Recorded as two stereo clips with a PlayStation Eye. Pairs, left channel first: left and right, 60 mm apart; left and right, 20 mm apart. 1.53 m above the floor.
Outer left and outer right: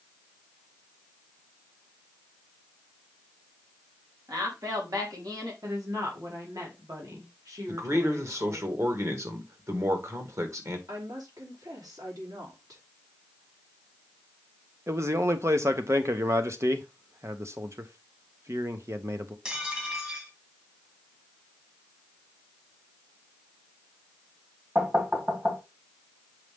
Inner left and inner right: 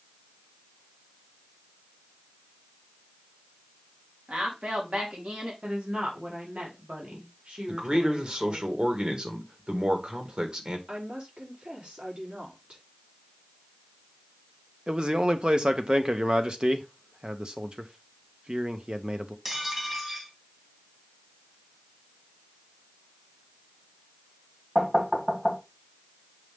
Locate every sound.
4.3 s a woman speaking: 85° right, 3.5 m
5.6 s a woman speaking: 75° right (ahead or behind), 2.5 m
7.7 s a man speaking: 50° right (ahead or behind), 1.6 m
10.9 s a woman speaking: 80° right, 3.5 m
14.9 s a man speaking: 50° right (ahead or behind), 1.0 m
19.4 s dishes clattering: 15° right (ahead or behind), 2 m
24.8 s knocking: 30° right (ahead or behind), 1.3 m